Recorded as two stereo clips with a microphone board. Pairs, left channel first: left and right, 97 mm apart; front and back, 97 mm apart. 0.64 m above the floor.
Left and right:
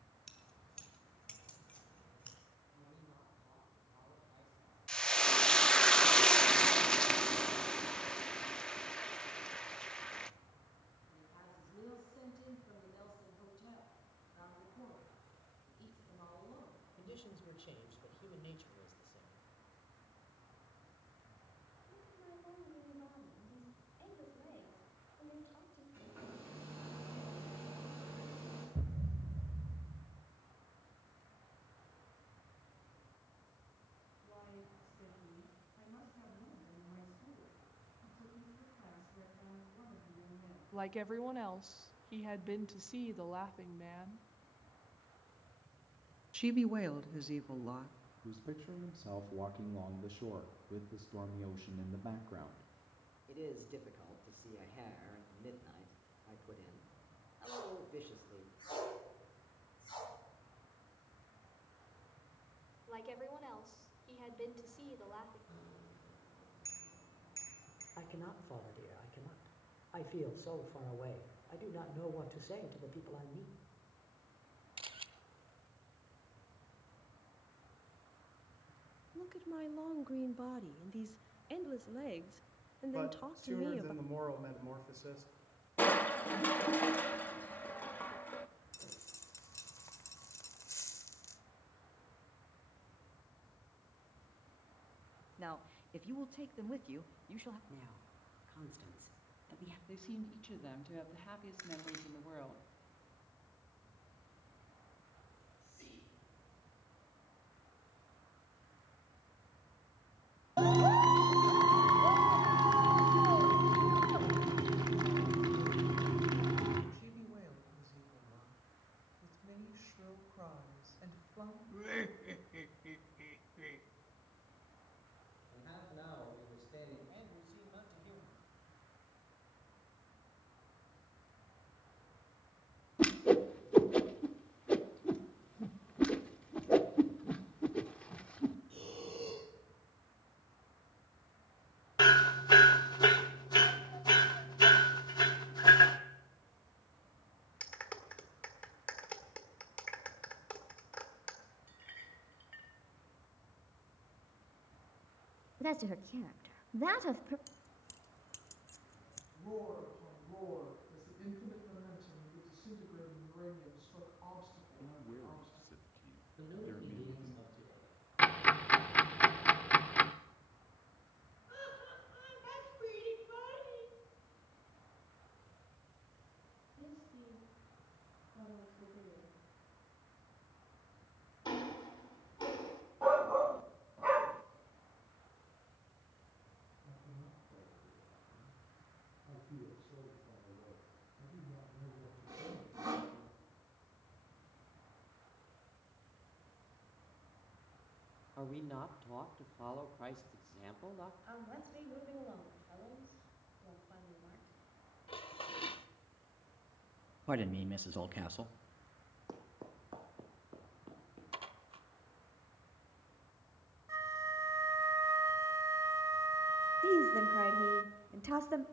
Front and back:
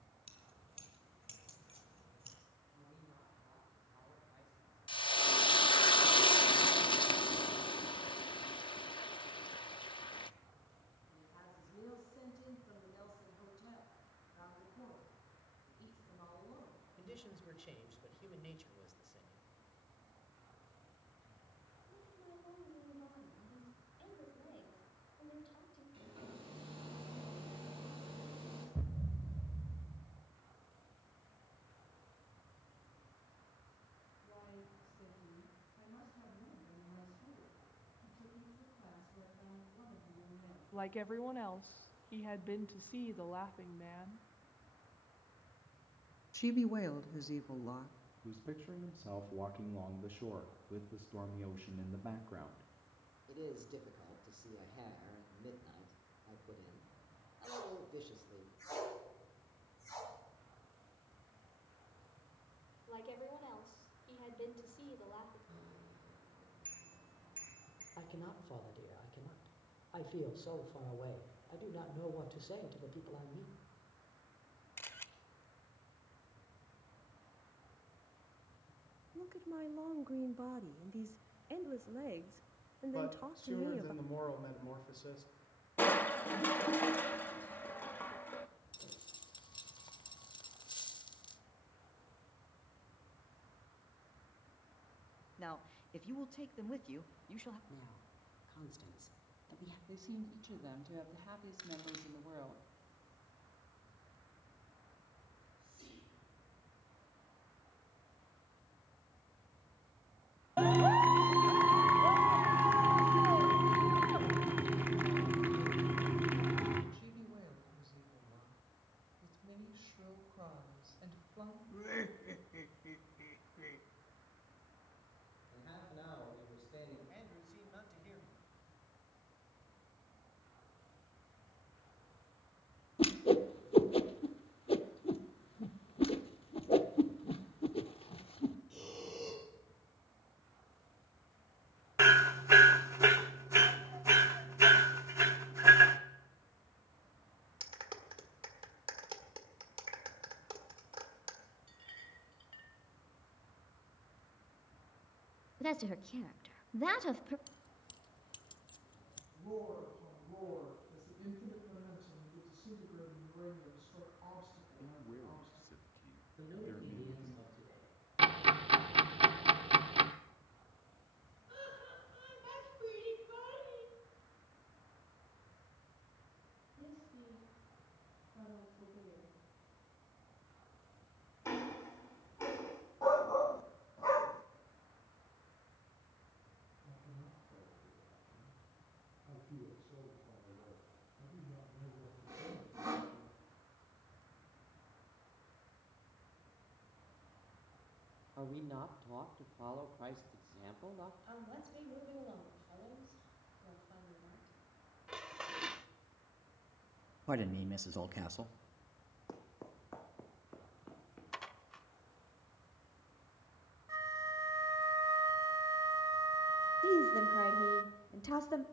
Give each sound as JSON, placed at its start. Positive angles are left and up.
{"t": 0.3, "sound": "keys jangling", "azimuth_deg": 175, "distance_m": 2.0}
{"t": 2.7, "sound": "a man speaking", "azimuth_deg": -135, "distance_m": 5.5}
{"t": 4.9, "sound": "frying", "azimuth_deg": 10, "distance_m": 0.5}
{"t": 11.1, "sound": "a woman speaking", "azimuth_deg": 45, "distance_m": 8.5}
{"t": 17.0, "sound": "a man speaking", "azimuth_deg": 95, "distance_m": 2.5}
{"t": 21.9, "sound": "a woman speaking", "azimuth_deg": 25, "distance_m": 4.5}
{"t": 25.9, "sound": "a hair dryer", "azimuth_deg": -155, "distance_m": 8.5}
{"t": 28.8, "sound": "a thud", "azimuth_deg": -105, "distance_m": 0.9}
{"t": 34.2, "sound": "a woman speaking", "azimuth_deg": 30, "distance_m": 5.5}
{"t": 40.7, "sound": "a woman speaking", "azimuth_deg": -15, "distance_m": 0.5}
{"t": 46.3, "sound": "a woman speaking", "azimuth_deg": -15, "distance_m": 0.8}
{"t": 48.2, "sound": "a man speaking", "azimuth_deg": -115, "distance_m": 1.1}
{"t": 53.3, "sound": "a man speaking", "azimuth_deg": -160, "distance_m": 2.0}
{"t": 57.4, "sound": "tape being pulled", "azimuth_deg": 55, "distance_m": 6.5}
{"t": 62.9, "sound": "a woman speaking", "azimuth_deg": 5, "distance_m": 2.0}
{"t": 65.5, "sound": "a bicycle bell", "azimuth_deg": 140, "distance_m": 5.0}
{"t": 68.0, "sound": "a man speaking", "azimuth_deg": 30, "distance_m": 2.5}
{"t": 74.8, "sound": "a camera shutter", "azimuth_deg": -65, "distance_m": 0.6}
{"t": 79.2, "sound": "a woman speaking", "azimuth_deg": -175, "distance_m": 0.6}
{"t": 82.9, "sound": "a man speaking", "azimuth_deg": -35, "distance_m": 2.0}
{"t": 85.8, "sound": "crushing", "azimuth_deg": 45, "distance_m": 0.8}
{"t": 88.7, "sound": "a dropped coin", "azimuth_deg": 30, "distance_m": 0.5}
{"t": 95.4, "sound": "a man speaking", "azimuth_deg": -55, "distance_m": 0.7}
{"t": 97.7, "sound": "a woman speaking", "azimuth_deg": -25, "distance_m": 1.4}
{"t": 99.9, "sound": "a woman speaking", "azimuth_deg": 165, "distance_m": 1.3}
{"t": 101.6, "sound": "a crack", "azimuth_deg": 30, "distance_m": 1.3}
{"t": 105.3, "sound": "whispering", "azimuth_deg": 160, "distance_m": 8.0}
{"t": 110.6, "sound": "a clap", "azimuth_deg": -115, "distance_m": 1.4}
{"t": 116.9, "sound": "a woman speaking", "azimuth_deg": -145, "distance_m": 2.5}
{"t": 121.7, "sound": "laughter", "azimuth_deg": -15, "distance_m": 1.1}
{"t": 125.5, "sound": "a man speaking", "azimuth_deg": 35, "distance_m": 9.5}
{"t": 127.1, "sound": "a man speaking", "azimuth_deg": -90, "distance_m": 3.5}
{"t": 133.0, "sound": "a whoosh", "azimuth_deg": 10, "distance_m": 0.6}
{"t": 138.7, "sound": "breathing", "azimuth_deg": -95, "distance_m": 5.0}
{"t": 142.0, "sound": "hammering", "azimuth_deg": 125, "distance_m": 0.9}
{"t": 147.6, "sound": "a clap", "azimuth_deg": 165, "distance_m": 1.5}
{"t": 151.7, "sound": "a clink", "azimuth_deg": -160, "distance_m": 2.0}
{"t": 155.6, "sound": "a woman speaking", "azimuth_deg": -75, "distance_m": 0.6}
{"t": 157.5, "sound": "keys jangling", "azimuth_deg": 35, "distance_m": 0.7}
{"t": 159.3, "sound": "a woman speaking", "azimuth_deg": -175, "distance_m": 5.0}
{"t": 164.8, "sound": "a man speaking", "azimuth_deg": 45, "distance_m": 1.1}
{"t": 166.4, "sound": "a man speaking", "azimuth_deg": -135, "distance_m": 9.5}
{"t": 168.2, "sound": "ticking", "azimuth_deg": 160, "distance_m": 0.5}
{"t": 171.5, "sound": "laughter", "azimuth_deg": 150, "distance_m": 6.5}
{"t": 176.8, "sound": "a woman speaking", "azimuth_deg": -120, "distance_m": 7.0}
{"t": 181.4, "sound": "ticking", "azimuth_deg": 55, "distance_m": 2.5}
{"t": 183.0, "sound": "a shout", "azimuth_deg": -20, "distance_m": 0.6}
{"t": 186.8, "sound": "a man speaking", "azimuth_deg": -125, "distance_m": 6.0}
{"t": 192.3, "sound": "sawing", "azimuth_deg": -135, "distance_m": 2.0}
{"t": 198.4, "sound": "a man speaking", "azimuth_deg": 170, "distance_m": 0.9}
{"t": 201.2, "sound": "a woman speaking", "azimuth_deg": -160, "distance_m": 4.0}
{"t": 205.1, "sound": "dishes clattering", "azimuth_deg": 100, "distance_m": 0.7}
{"t": 207.3, "sound": "a man speaking", "azimuth_deg": -150, "distance_m": 0.7}
{"t": 209.3, "sound": "footsteps", "azimuth_deg": -45, "distance_m": 1.5}
{"t": 211.3, "sound": "dishes clattering", "azimuth_deg": -85, "distance_m": 0.7}
{"t": 213.9, "sound": "a flute", "azimuth_deg": -140, "distance_m": 0.8}
{"t": 216.8, "sound": "a woman speaking", "azimuth_deg": -35, "distance_m": 1.0}